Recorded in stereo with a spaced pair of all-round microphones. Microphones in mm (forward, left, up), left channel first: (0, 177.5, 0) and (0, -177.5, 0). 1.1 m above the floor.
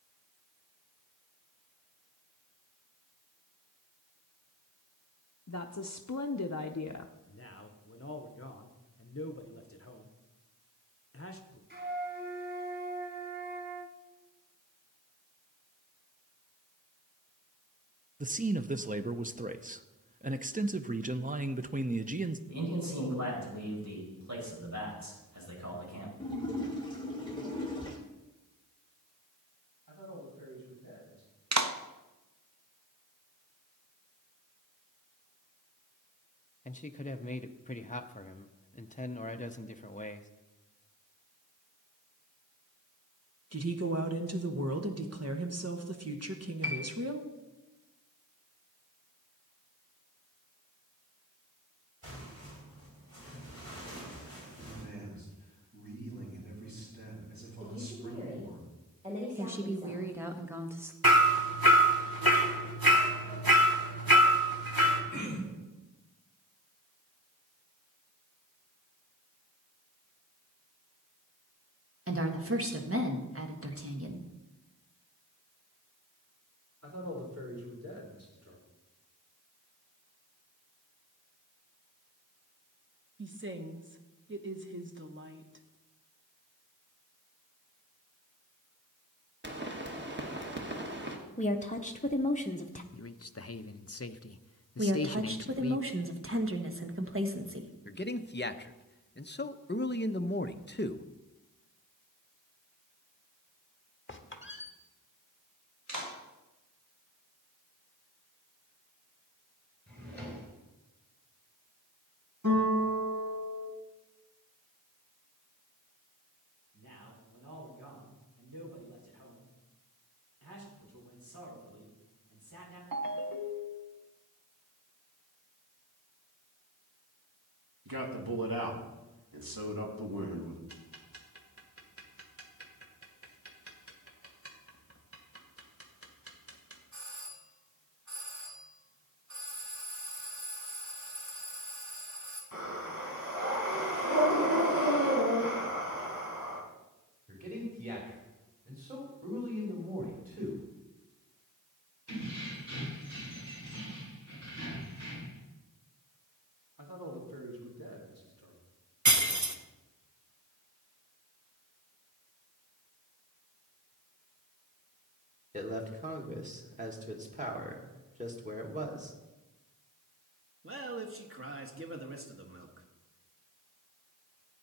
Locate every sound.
5.5 s a woman speaking: 50° left (ahead or behind), 0.6 m
7.3 s a man speaking: 40° left (ahead or behind), 0.9 m
11.7 s a flute: 30° right (ahead or behind), 1.9 m
18.2 s a man speaking: 25° right (ahead or behind), 0.6 m
22.5 s a man speaking: 50° right (ahead or behind), 5 m
26.2 s a splash: 15° left (ahead or behind), 1.9 m
29.9 s a man speaking: 70° right (ahead or behind), 5.5 m
31.5 s a clap: 50° right (ahead or behind), 0.8 m
36.6 s a man speaking: 20° left (ahead or behind), 0.6 m
43.5 s a woman speaking: 45° right (ahead or behind), 1.2 m
46.6 s a piano: 70° right (ahead or behind), 1.3 m
52.0 s tearing paper: 50° right (ahead or behind), 6.5 m
54.6 s a man speaking: 40° right (ahead or behind), 7.5 m
57.6 s a woman speaking: 20° right (ahead or behind), 2 m
59.4 s a woman speaking: 5° right (ahead or behind), 1.2 m
61.0 s hammering: 75° right (ahead or behind), 1.6 m
65.1 s throat clearing: 55° right (ahead or behind), 3 m
72.1 s a woman speaking: 40° right (ahead or behind), 1.4 m
76.8 s a man speaking: 40° right (ahead or behind), 3.5 m
83.2 s a woman speaking: 35° right (ahead or behind), 1.1 m
89.4 s a pop: 30° right (ahead or behind), 1.5 m
91.4 s a woman speaking: 20° left (ahead or behind), 0.6 m
92.9 s a man speaking: 40° left (ahead or behind), 0.6 m
94.8 s a woman speaking: 35° right (ahead or behind), 1.1 m
97.8 s a man speaking: 30° left (ahead or behind), 0.6 m
104.1 s a squeak: 35° left (ahead or behind), 0.9 m
105.9 s a clap: 50° right (ahead or behind), 3.5 m
109.9 s a drawer: 25° right (ahead or behind), 4 m
112.4 s a guitar: 55° right (ahead or behind), 7 m
116.7 s a man speaking: 75° right (ahead or behind), 4.5 m
122.9 s a ringtone: 70° right (ahead or behind), 0.9 m
127.8 s a man speaking: 70° right (ahead or behind), 2 m
130.7 s ticking: 40° right (ahead or behind), 1.8 m
136.9 s a doorbell: 55° right (ahead or behind), 2.5 m
142.5 s breathing: 80° right, 5 m
147.3 s a man speaking: 25° right (ahead or behind), 3 m
152.1 s keys jangling: 50° right (ahead or behind), 6.5 m
156.8 s a man speaking: 80° right, 2.0 m
159.1 s breaking glass: 55° right (ahead or behind), 0.8 m
165.5 s a man speaking: 20° right (ahead or behind), 1.5 m
170.6 s a man speaking: 35° right (ahead or behind), 1.5 m